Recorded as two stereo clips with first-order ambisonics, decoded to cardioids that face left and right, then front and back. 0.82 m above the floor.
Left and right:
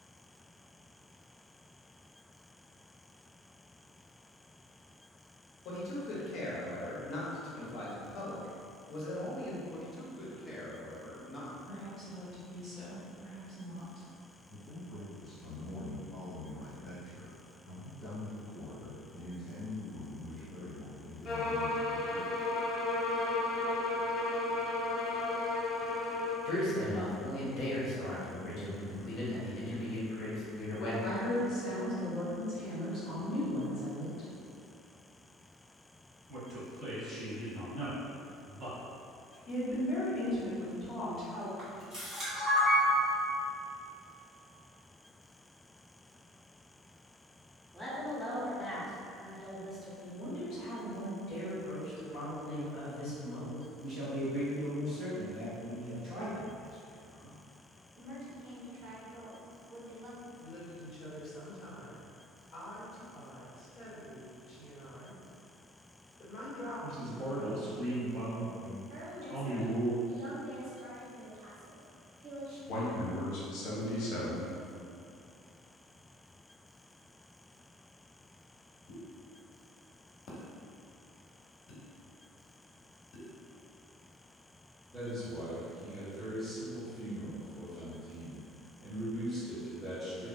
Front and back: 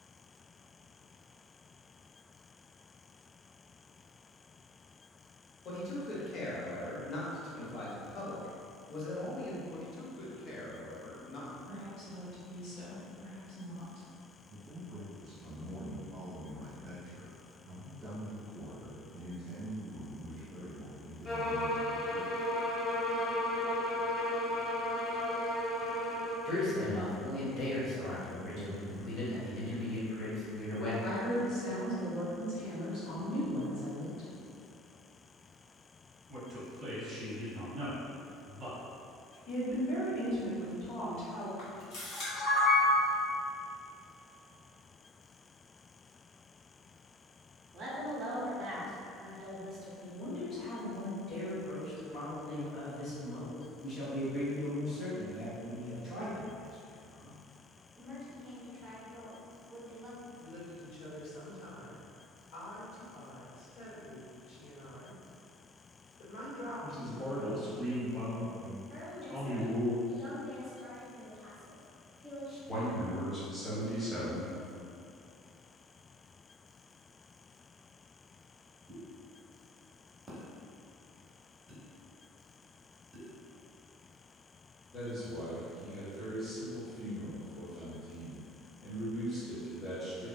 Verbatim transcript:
But he took good care, however, not to confide in the public. Was it only in what he took good care, however, not perhaps not to be so, perhaps not. The emperor on the morning following my capture, I went down to the corridor and examined the room which very well. Curiously enough, only a day or so after Rachel completed any intermediate grades for your wedding. I heard the sounds of the workmen's hammers on the new ones, I went. What took place she did not know, but he had been very intimate with Tom Tower. Level lower that, until Mister I wonder just how one dare approach the chronicling of this mode. We shall be a great deal more certain after we have tried it. The merchant came to try to go. Would they love me? We lived with each other sometime, eye to eye, steadily, she and I. But my God, Missus Bartle screamed violently. Tommy ruled. White numbers seventy-seven. That is why he had a very simple funeral for Fantine and reduced it to that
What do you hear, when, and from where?
5.7 s a man speaking: 50° left, 0.7 m
9.7 s a man speaking: 25° left, 0.5 m
11.7 s a woman speaking: 25° right, 1.9 m
14.5 s a man speaking: 165° left, 1.1 m
21.2 s a violin: 50° left, 0.5 m
26.4 s a man speaking: 50° left, 0.9 m
31.0 s a woman speaking: 25° left, 1.8 m
36.3 s a man speaking: 125° right, 1.0 m
39.5 s a woman speaking: 30° left, 1.6 m
41.6 s a camera shutter: 25° right, 1.4 m
47.7 s a woman speaking: straight behind, 0.5 m
50.0 s a woman speaking: 40° left, 0.9 m
53.8 s a man speaking: 55° right, 1.0 m
58.0 s a woman speaking: 105° right, 0.7 m
60.4 s a woman speaking: 15° left, 1.8 m
66.8 s a man speaking: 70° right, 1.0 m
68.9 s a woman speaking: 90° right, 1.2 m
72.7 s a man speaking: 80° left, 0.7 m
78.9 s a pop: 110° left, 0.6 m
84.9 s a man speaking: 15° right, 1.0 m